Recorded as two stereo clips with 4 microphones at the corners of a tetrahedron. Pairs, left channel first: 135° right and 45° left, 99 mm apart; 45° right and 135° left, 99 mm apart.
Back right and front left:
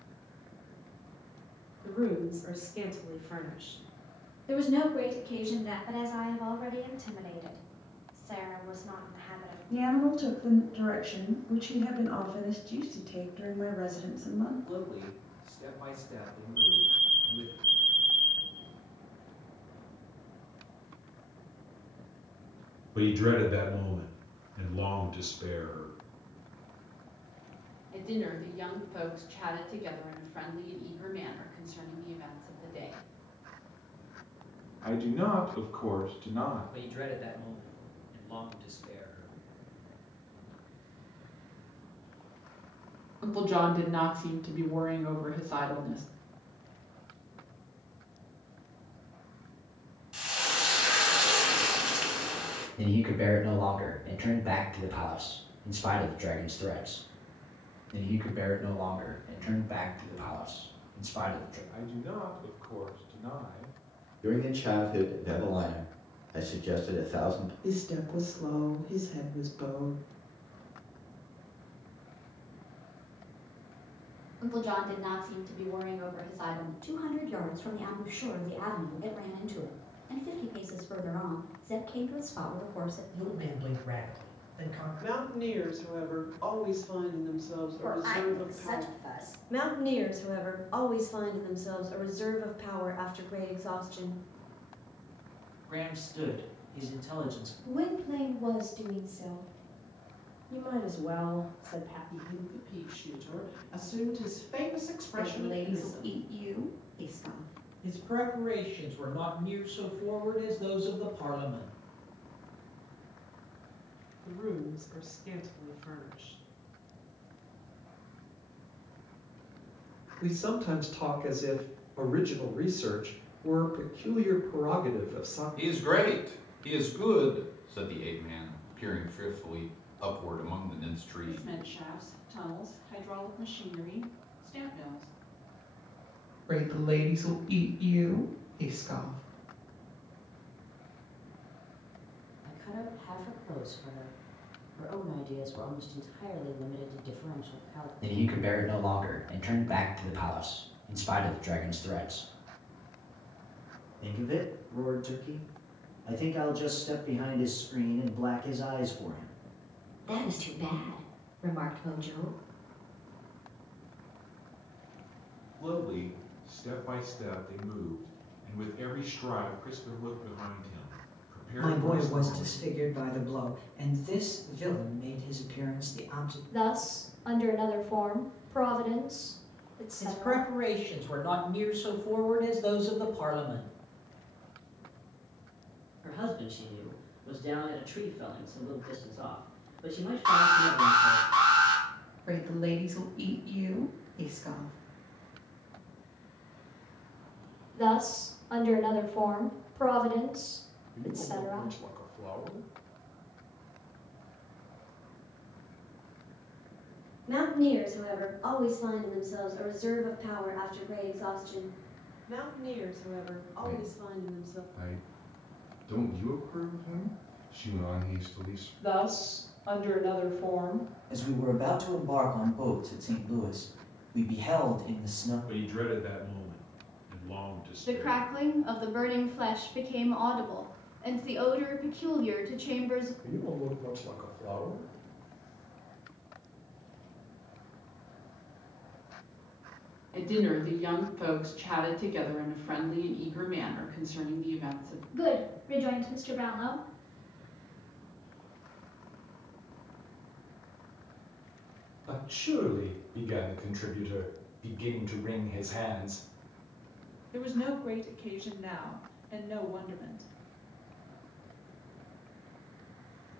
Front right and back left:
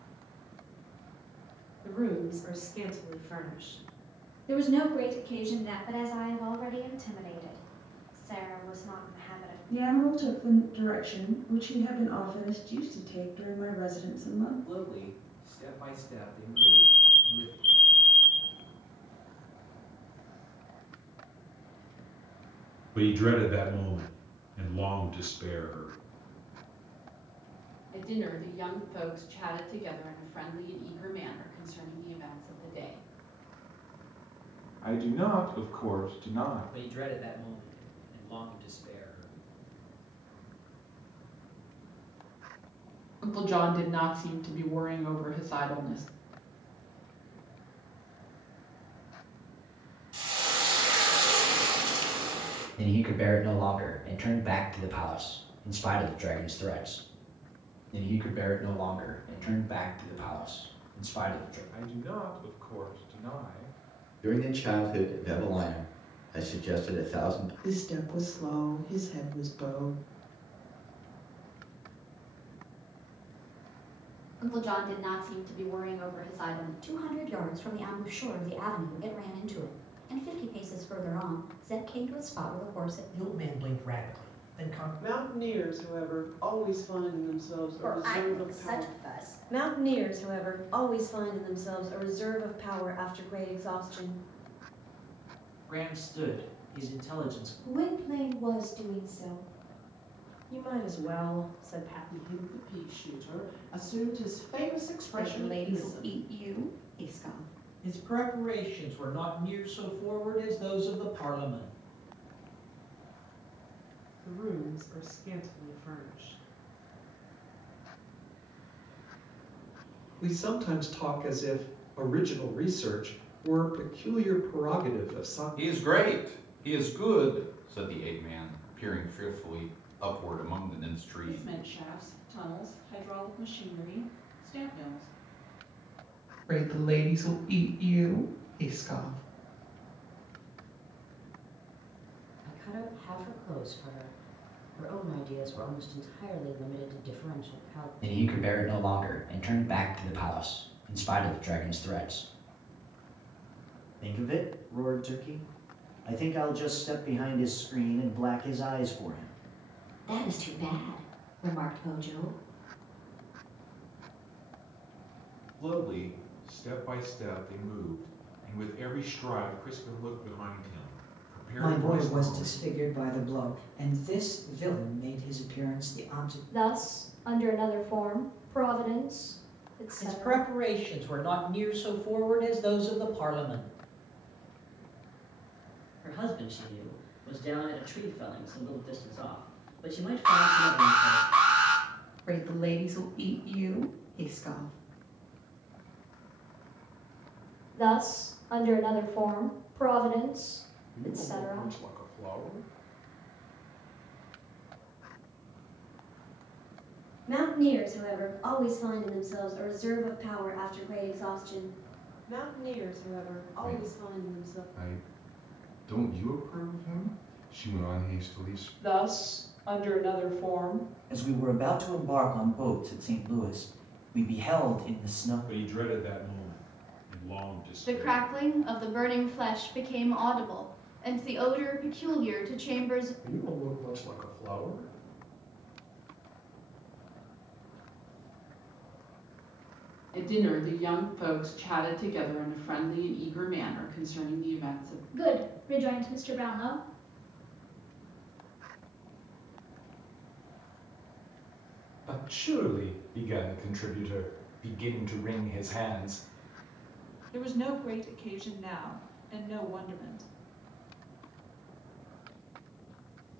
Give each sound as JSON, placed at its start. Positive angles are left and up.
{"t": 1.8, "sound": "a woman speaking", "azimuth_deg": 60, "distance_m": 1.2}
{"t": 4.5, "sound": "a woman speaking", "azimuth_deg": -75, "distance_m": 1.4}
{"t": 5.9, "sound": "a woman speaking", "azimuth_deg": 5, "distance_m": 1.9}
{"t": 9.7, "sound": "a woman speaking", "azimuth_deg": -40, "distance_m": 2.0}
{"t": 14.7, "sound": "a man speaking", "azimuth_deg": 10, "distance_m": 1.7}
{"t": 16.6, "sound": "a fire alarm", "azimuth_deg": -105, "distance_m": 1.7}
{"t": 22.9, "sound": "a man speaking", "azimuth_deg": 70, "distance_m": 1.6}
{"t": 27.9, "sound": "a woman speaking", "azimuth_deg": -25, "distance_m": 1.6}
{"t": 34.8, "sound": "a man speaking", "azimuth_deg": -55, "distance_m": 1.8}
{"t": 36.7, "sound": "a man speaking", "azimuth_deg": -75, "distance_m": 1.3}
{"t": 43.2, "sound": "a woman speaking", "azimuth_deg": 0, "distance_m": 0.9}
{"t": 50.1, "sound": "frying", "azimuth_deg": 125, "distance_m": 0.7}
{"t": 52.8, "sound": "a man speaking", "azimuth_deg": 60, "distance_m": 1.1}
{"t": 57.9, "sound": "a man speaking", "azimuth_deg": -5, "distance_m": 1.4}
{"t": 61.7, "sound": "a man speaking", "azimuth_deg": 75, "distance_m": 1.1}
{"t": 64.2, "sound": "a man speaking", "azimuth_deg": 35, "distance_m": 1.2}
{"t": 67.6, "sound": "a woman speaking", "azimuth_deg": 50, "distance_m": 0.9}
{"t": 74.4, "sound": "a woman speaking", "azimuth_deg": 5, "distance_m": 1.6}
{"t": 76.8, "sound": "a woman speaking", "azimuth_deg": -140, "distance_m": 0.8}
{"t": 83.1, "sound": "a man speaking", "azimuth_deg": 55, "distance_m": 1.9}
{"t": 85.0, "sound": "a woman speaking", "azimuth_deg": -45, "distance_m": 1.5}
{"t": 87.8, "sound": "a woman speaking", "azimuth_deg": 60, "distance_m": 1.0}
{"t": 89.5, "sound": "a woman speaking", "azimuth_deg": -95, "distance_m": 0.8}
{"t": 95.7, "sound": "a man speaking", "azimuth_deg": 5, "distance_m": 1.9}
{"t": 97.7, "sound": "a woman speaking", "azimuth_deg": 5, "distance_m": 1.7}
{"t": 100.5, "sound": "a woman speaking", "azimuth_deg": 45, "distance_m": 1.0}
{"t": 102.1, "sound": "a woman speaking", "azimuth_deg": -50, "distance_m": 1.8}
{"t": 105.2, "sound": "a woman speaking", "azimuth_deg": 40, "distance_m": 1.7}
{"t": 107.8, "sound": "a man speaking", "azimuth_deg": 20, "distance_m": 1.3}
{"t": 114.2, "sound": "a woman speaking", "azimuth_deg": 150, "distance_m": 1.1}
{"t": 120.2, "sound": "a man speaking", "azimuth_deg": 40, "distance_m": 1.2}
{"t": 125.6, "sound": "a man speaking", "azimuth_deg": -85, "distance_m": 0.9}
{"t": 131.2, "sound": "a woman speaking", "azimuth_deg": -70, "distance_m": 1.4}
{"t": 136.5, "sound": "a woman speaking", "azimuth_deg": 35, "distance_m": 1.5}
{"t": 142.4, "sound": "a woman speaking", "azimuth_deg": -165, "distance_m": 1.1}
{"t": 148.0, "sound": "a man speaking", "azimuth_deg": 10, "distance_m": 1.2}
{"t": 154.0, "sound": "a man speaking", "azimuth_deg": 45, "distance_m": 1.6}
{"t": 160.1, "sound": "a woman speaking", "azimuth_deg": -25, "distance_m": 1.9}
{"t": 165.6, "sound": "a man speaking", "azimuth_deg": -105, "distance_m": 1.0}
{"t": 171.6, "sound": "a man speaking", "azimuth_deg": -70, "distance_m": 1.2}
{"t": 176.5, "sound": "a woman speaking", "azimuth_deg": -50, "distance_m": 0.8}
{"t": 180.0, "sound": "a man speaking", "azimuth_deg": -110, "distance_m": 0.8}
{"t": 186.0, "sound": "a man speaking", "azimuth_deg": 30, "distance_m": 1.3}
{"t": 190.2, "sound": "an alarm", "azimuth_deg": 65, "distance_m": 0.6}
{"t": 192.3, "sound": "a woman speaking", "azimuth_deg": 20, "distance_m": 1.2}
{"t": 197.8, "sound": "a woman speaking", "azimuth_deg": -60, "distance_m": 0.9}
{"t": 200.9, "sound": "a man speaking", "azimuth_deg": -70, "distance_m": 0.8}
{"t": 207.3, "sound": "a woman speaking", "azimuth_deg": 0, "distance_m": 1.8}
{"t": 212.3, "sound": "a woman speaking", "azimuth_deg": -30, "distance_m": 1.9}
{"t": 213.6, "sound": "a man speaking", "azimuth_deg": 50, "distance_m": 1.5}
{"t": 218.8, "sound": "a woman speaking", "azimuth_deg": -135, "distance_m": 0.9}
{"t": 221.1, "sound": "a man speaking", "azimuth_deg": 70, "distance_m": 1.1}
{"t": 225.5, "sound": "a man speaking", "azimuth_deg": -70, "distance_m": 1.3}
{"t": 227.9, "sound": "a woman speaking", "azimuth_deg": 30, "distance_m": 0.8}
{"t": 233.2, "sound": "a man speaking", "azimuth_deg": 10, "distance_m": 1.4}
{"t": 240.1, "sound": "a woman speaking", "azimuth_deg": -15, "distance_m": 1.5}
{"t": 245.1, "sound": "a woman speaking", "azimuth_deg": 175, "distance_m": 1.5}
{"t": 252.1, "sound": "a man speaking", "azimuth_deg": 75, "distance_m": 1.2}
{"t": 257.3, "sound": "a woman speaking", "azimuth_deg": 40, "distance_m": 0.8}